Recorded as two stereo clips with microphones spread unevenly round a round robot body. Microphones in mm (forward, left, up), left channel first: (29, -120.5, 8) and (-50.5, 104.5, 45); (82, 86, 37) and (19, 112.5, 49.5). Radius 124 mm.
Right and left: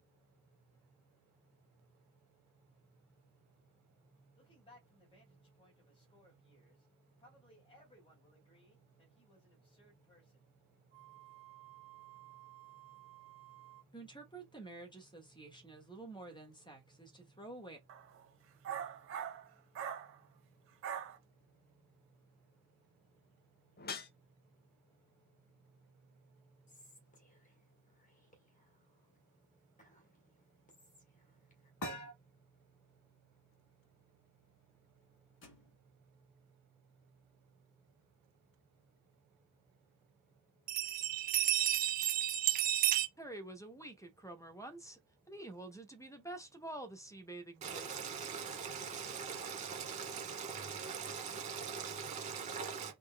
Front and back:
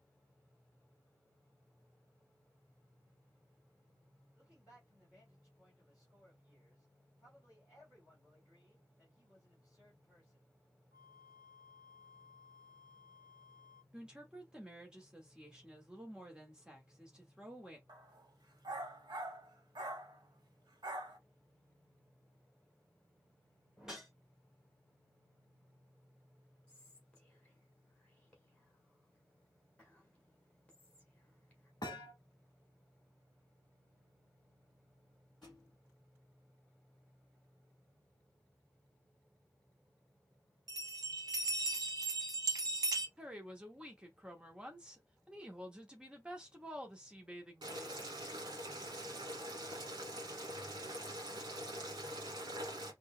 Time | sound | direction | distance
4.4 | a man speaking | 125° right | 1.9 m
10.9 | a flute | 130° left | 2.0 m
13.9 | a woman speaking | 115° right | 1.0 m
17.9 | a dog barking | 150° left | 0.9 m
23.8 | a whoosh | 115° right | 0.5 m
26.7 | whispering | 75° right | 1.6 m
31.8 | a thud | 80° right | 1.4 m
35.4 | a thud | 115° right | 1.3 m
40.7 | a bell | 160° left | 0.5 m
43.2 | a woman speaking | 120° right | 0.8 m
47.6 | boiling | 170° left | 1.0 m